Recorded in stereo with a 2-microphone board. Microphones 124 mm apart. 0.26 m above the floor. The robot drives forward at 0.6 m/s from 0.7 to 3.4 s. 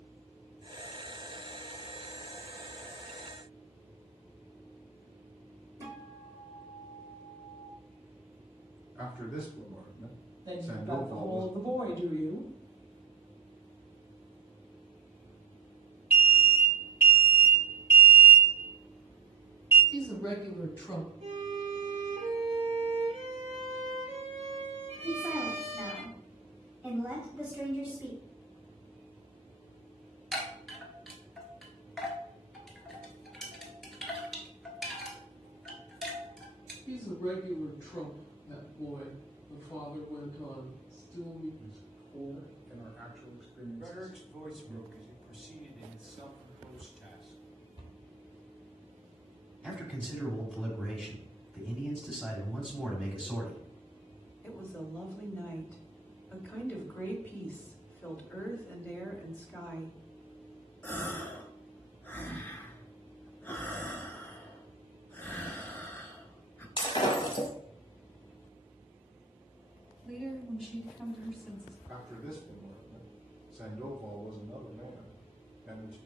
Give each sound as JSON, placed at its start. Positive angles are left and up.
{"t": 5.8, "sound": "a guitar", "side_deg": -25, "distance_m": 2.5}
{"t": 8.9, "sound": "a man speaking", "side_deg": -10, "distance_m": 3.0}
{"t": 10.4, "sound": "a woman speaking", "side_deg": -30, "distance_m": 1.6}
{"t": 16.1, "sound": "an alarm", "side_deg": -15, "distance_m": 1.1}
{"t": 19.9, "sound": "a woman speaking", "side_deg": 15, "distance_m": 1.0}
{"t": 21.2, "sound": "a violin", "side_deg": -50, "distance_m": 1.2}
{"t": 25.0, "sound": "a woman speaking", "side_deg": -10, "distance_m": 1.2}
{"t": 30.3, "sound": "a chime", "side_deg": 0, "distance_m": 1.2}
{"t": 36.9, "sound": "a woman speaking", "side_deg": 20, "distance_m": 1.6}
{"t": 41.6, "sound": "a man speaking", "side_deg": 0, "distance_m": 0.9}
{"t": 43.8, "sound": "a man speaking", "side_deg": -5, "distance_m": 1.3}
{"t": 47.8, "sound": "a cupboard door", "side_deg": -40, "distance_m": 1.1}
{"t": 49.6, "sound": "a man speaking", "side_deg": -10, "distance_m": 1.7}
{"t": 54.4, "sound": "a woman speaking", "side_deg": 15, "distance_m": 0.9}
{"t": 60.8, "sound": "a gasp", "side_deg": 15, "distance_m": 0.5}
{"t": 66.8, "sound": "breaking glass", "side_deg": 40, "distance_m": 0.9}
{"t": 70.0, "sound": "a woman speaking", "side_deg": 0, "distance_m": 1.7}
{"t": 71.9, "sound": "a man speaking", "side_deg": -15, "distance_m": 3.0}